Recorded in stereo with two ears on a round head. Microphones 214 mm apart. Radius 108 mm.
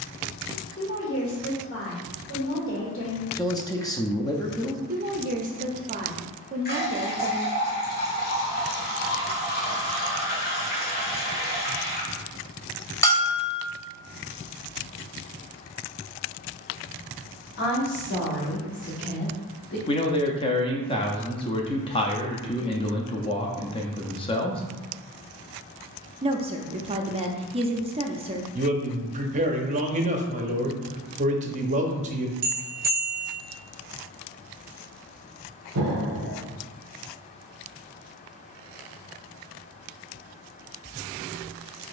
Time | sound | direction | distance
0.8 | a woman speaking | 50° left (ahead or behind) | 2 m
3.4 | a man speaking | 15° left (ahead or behind) | 0.5 m
4.9 | a woman speaking | 35° right (ahead or behind) | 0.7 m
6.7 | a running tap | 40° left (ahead or behind) | 1.3 m
13.0 | a bell | 15° left (ahead or behind) | 1.7 m
17.6 | a woman speaking | 50° left (ahead or behind) | 1.3 m
19.9 | a man speaking | 20° left (ahead or behind) | 0.6 m
26.2 | a woman speaking | 25° right (ahead or behind) | 0.5 m
28.6 | a man speaking | 30° right (ahead or behind) | 0.6 m
32.4 | a bell | 40° right (ahead or behind) | 1.2 m
35.8 | an explosion | 65° right (ahead or behind) | 0.9 m